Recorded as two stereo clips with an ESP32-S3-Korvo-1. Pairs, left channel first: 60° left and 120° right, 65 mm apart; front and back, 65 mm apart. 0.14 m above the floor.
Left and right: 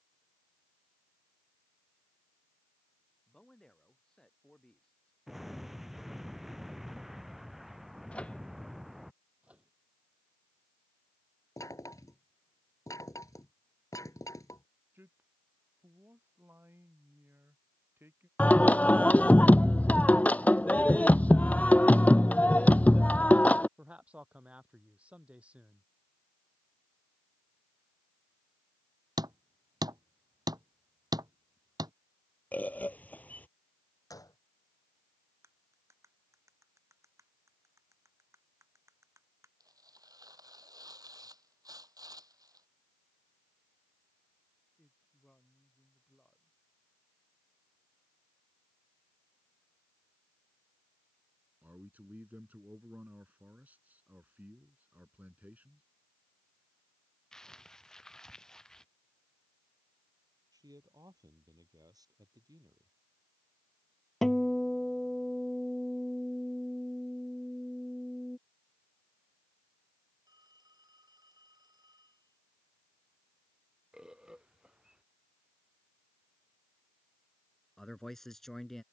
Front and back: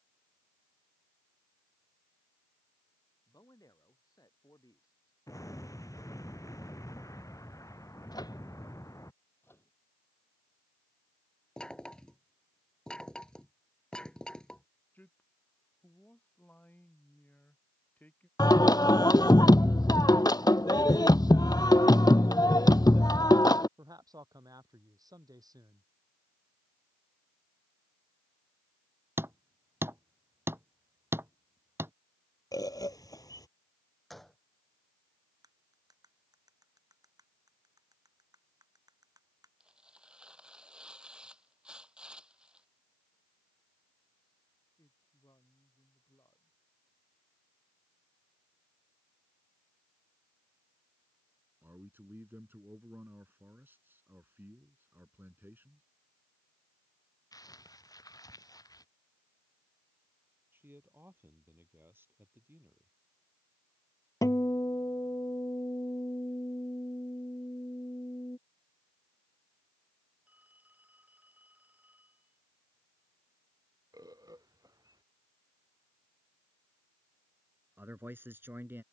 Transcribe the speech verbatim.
Bow and arrow set for beasts. Who was lying here taking Perhaps I'll come after you someday soon. It runs in the blood. Are we to leave them to overrun our forests, our fields, our plantations? She had often been a guest at the deanery. Other voices joined in.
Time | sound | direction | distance
3.3 | a man speaking | 20° right | ?
5.3 | an explosion | 35° right | ?
8.1 | a microwave | 15° right | ?
9.4 | a microwave | 50° right | ?
11.6 | knocking | 75° left | ?
14.9 | a man speaking | 65° right | ?
18.4 | singing | 5° right | ?
23.8 | a man speaking | 170° left | ?
29.2 | hammering | 130° right | ?
32.5 | a bird | 5° right | ?
34.1 | a gunshot | 90° left | ?
35.4 | cutlery clinking | 165° right | ?
39.6 | tearing paper | 105° right | ?
44.8 | a woman speaking | 20° right | ?
51.6 | a man speaking | 165° right | ?
57.3 | crumpling | 20° right | ?
60.5 | a man speaking | 125° right | ?
64.2 | a guitar | 25° right | ?
70.3 | a phone ringing | 115° right | ?
73.9 | a bird | 160° left | ?
77.8 | a man speaking | 140° left | ?